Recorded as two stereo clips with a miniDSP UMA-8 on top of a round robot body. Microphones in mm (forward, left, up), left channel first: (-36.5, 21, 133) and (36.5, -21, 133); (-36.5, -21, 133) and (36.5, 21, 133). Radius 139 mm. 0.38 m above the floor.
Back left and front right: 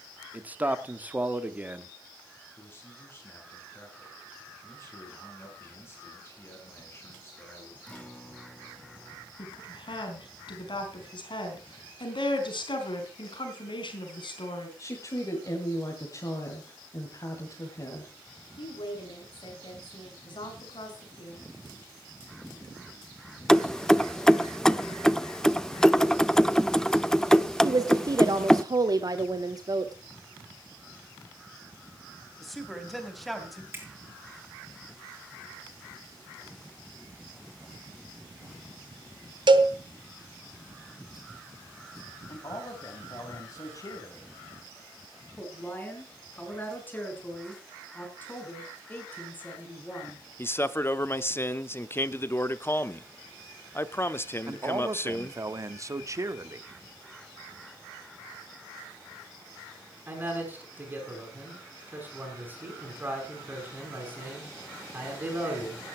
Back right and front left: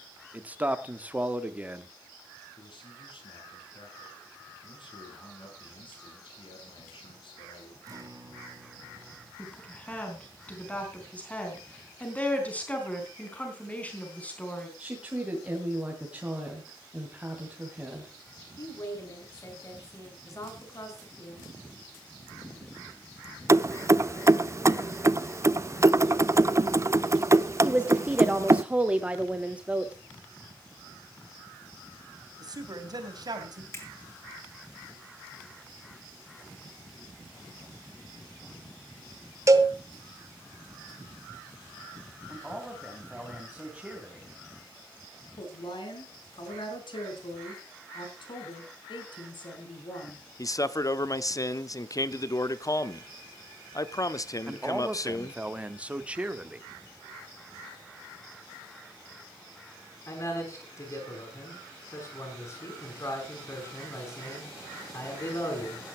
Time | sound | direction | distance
0.3 | a man speaking | 5° right | 1.5 m
2.6 | a man speaking | 150° right | 7.5 m
7.9 | a guitar | 75° left | 4.5 m
9.4 | a woman speaking | 140° left | 4 m
14.8 | a woman speaking | 105° left | 3 m
18.6 | a woman speaking | 165° left | 5.5 m
23.5 | keys jangling | 70° left | 0.7 m
27.6 | a woman speaking | 40° right | 1.2 m
32.4 | a woman speaking | 60° left | 3.5 m
33.7 | a finger snap | 95° right | 5.5 m
39.5 | a cowbell | 20° right | 2 m
42.3 | a man speaking | 115° left | 3.5 m
45.4 | a woman speaking | 145° right | 5 m
50.4 | a man speaking | 160° right | 1.1 m
54.5 | a man speaking | 35° right | 1.2 m
60.1 | a man speaking | 95° right | 6 m